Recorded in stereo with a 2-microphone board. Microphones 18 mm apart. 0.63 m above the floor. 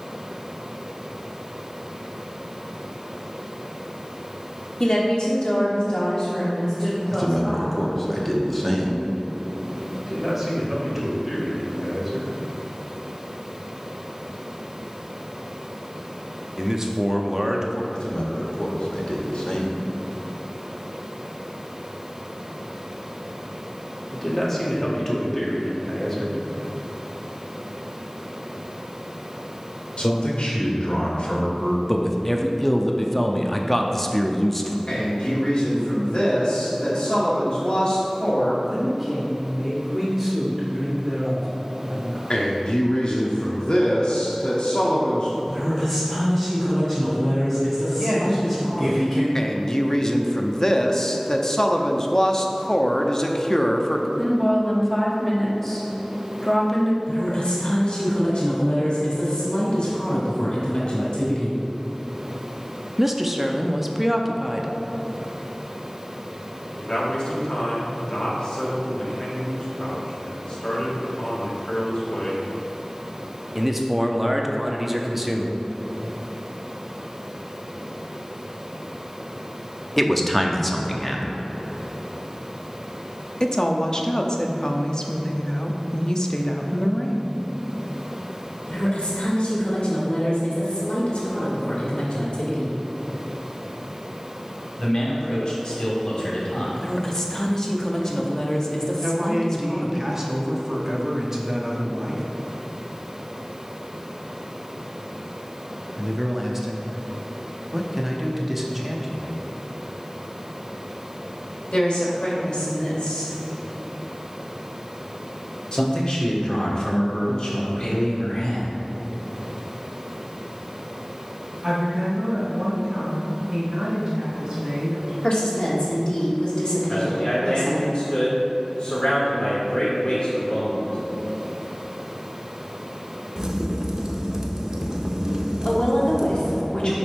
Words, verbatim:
He led me to the door of his daughter's room and stood close by. Of course, I did the same. Did not seem to help you to a degree, has it? In this form, large parts of my course, I did the same. It did not seem to help you to a degree, has it? Something she had drawn from her birth. But with every ill that befell me, I got the spirit loosed. And he reasoned from this that Solomon's was poor, and the king made green soup to drink thereof. And he reasoned from this that Solomon's her astonishing collection of letters is the yes. If he can. And he reasoned from this that Solomon's lost cord is a cure for. Then boil them five minutes. Drop into her astonishing collection of letters is the slightest chronicle for intellectual activity. Mister Sterling was preoccupied. Without wasting time, Dot settled in the kangaroo's pouch and started upon the perilous way. In this form, large quantities are consumed. It was time that something happened. It's all washed out, said Polly, smoothing it out, and he stayed out in the rain. Her astonishing collection of letters is the slightest chronicle for intellectual activity. The man approached still closer to Tom. Her astonishing collection of letters is the slightest chronicle. Passed over forever into that other life. And the girl asked him, "What can I do to disenchant you?" There is a brightness in this. Something she had drawn from her herbal shell daily in her hand. I remember at one time a night attack was made. Her suspense, indeed, was dissipated. Presently, I landed and stood, surrounded by a great waste of bones. A well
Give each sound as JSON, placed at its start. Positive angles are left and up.
{"t": 4.8, "sound": "a woman speaking", "side_deg": 45, "distance_m": 1.3}
{"t": 7.1, "sound": "a man speaking", "side_deg": 5, "distance_m": 1.1}
{"t": 10.0, "sound": "a man speaking", "side_deg": -10, "distance_m": 2.0}
{"t": 16.6, "sound": "a man speaking", "side_deg": -30, "distance_m": 0.7}
{"t": 17.9, "sound": "a man speaking", "side_deg": 60, "distance_m": 1.4}
{"t": 24.1, "sound": "a man speaking", "side_deg": 15, "distance_m": 1.3}
{"t": 30.0, "sound": "a man speaking", "side_deg": 70, "distance_m": 1.7}
{"t": 31.9, "sound": "a man speaking", "side_deg": 10, "distance_m": 0.6}
{"t": 34.9, "sound": "a man speaking", "side_deg": 50, "distance_m": 1.7}
{"t": 38.6, "sound": "a man speaking", "side_deg": -5, "distance_m": 2.5}
{"t": 42.3, "sound": "a man speaking", "side_deg": 55, "distance_m": 0.9}
{"t": 45.5, "sound": "a woman speaking", "side_deg": 20, "distance_m": 2.0}
{"t": 48.0, "sound": "a man speaking", "side_deg": 5, "distance_m": 1.5}
{"t": 49.4, "sound": "a man speaking", "side_deg": 25, "distance_m": 0.5}
{"t": 54.2, "sound": "a woman speaking", "side_deg": 15, "distance_m": 1.2}
{"t": 57.1, "sound": "a woman speaking", "side_deg": 65, "distance_m": 1.9}
{"t": 63.0, "sound": "a woman speaking", "side_deg": -15, "distance_m": 0.5}
{"t": 66.8, "sound": "a man speaking", "side_deg": 40, "distance_m": 1.5}
{"t": 73.5, "sound": "a man speaking", "side_deg": -15, "distance_m": 0.6}
{"t": 80.0, "sound": "a man speaking", "side_deg": 10, "distance_m": 0.7}
{"t": 83.4, "sound": "a woman speaking", "side_deg": 35, "distance_m": 0.6}
{"t": 88.7, "sound": "a woman speaking", "side_deg": 70, "distance_m": 1.8}
{"t": 94.8, "sound": "a man speaking", "side_deg": 50, "distance_m": 1.9}
{"t": 96.8, "sound": "a woman speaking", "side_deg": 25, "distance_m": 0.8}
{"t": 99.0, "sound": "a man speaking", "side_deg": -25, "distance_m": 0.9}
{"t": 106.0, "sound": "a man speaking", "side_deg": -15, "distance_m": 0.8}
{"t": 111.7, "sound": "a woman speaking", "side_deg": 65, "distance_m": 2.0}
{"t": 115.7, "sound": "a man speaking", "side_deg": 45, "distance_m": 1.7}
{"t": 121.6, "sound": "a woman speaking", "side_deg": -30, "distance_m": 2.0}
{"t": 125.2, "sound": "a woman speaking", "side_deg": 50, "distance_m": 1.8}
{"t": 126.9, "sound": "a man speaking", "side_deg": 55, "distance_m": 1.6}
{"t": 133.4, "sound": "a crack", "side_deg": -40, "distance_m": 0.8}
{"t": 135.6, "sound": "a woman speaking", "side_deg": 60, "distance_m": 1.1}